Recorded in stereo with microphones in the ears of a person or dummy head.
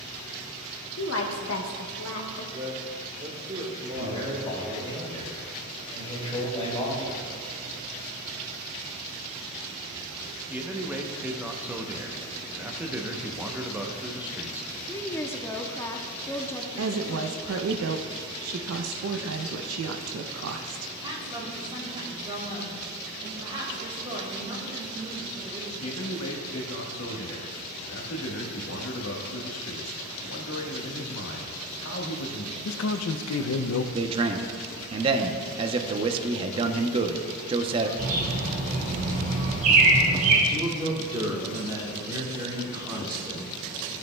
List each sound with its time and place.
1.0 s a woman speaking: 75° left (ahead or behind), 1.1 m
2.5 s a man speaking: 30° right (ahead or behind), 1.4 m
3.9 s a man speaking: 25° left (ahead or behind), 2.5 m
10.5 s a man speaking: 10° right (ahead or behind), 0.7 m
14.9 s a woman speaking: 15° left (ahead or behind), 0.5 m
16.8 s a woman speaking: 75° right (ahead or behind), 0.5 m
21.0 s a woman speaking: 25° right (ahead or behind), 1.9 m
25.8 s a man speaking: 70° left (ahead or behind), 1.3 m
32.6 s a man speaking: 85° left, 0.5 m
34.0 s a man speaking: 30° right (ahead or behind), 0.7 m
38.0 s a bird: 40° right (ahead or behind), 1.2 m
40.5 s a man speaking: 20° right (ahead or behind), 1.3 m